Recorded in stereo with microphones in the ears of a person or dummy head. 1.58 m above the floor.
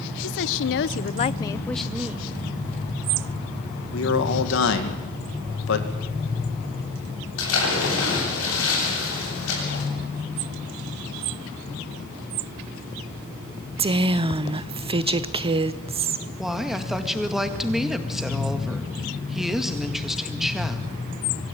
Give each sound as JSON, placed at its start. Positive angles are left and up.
{"t": 0.2, "sound": "a woman speaking", "side_deg": 65, "distance_m": 0.9}
{"t": 3.9, "sound": "a man speaking", "side_deg": 75, "distance_m": 2.0}
{"t": 7.4, "sound": "a splash", "side_deg": 85, "distance_m": 9.0}
{"t": 13.8, "sound": "a woman speaking", "side_deg": -25, "distance_m": 0.7}
{"t": 16.4, "sound": "a woman speaking", "side_deg": -5, "distance_m": 1.9}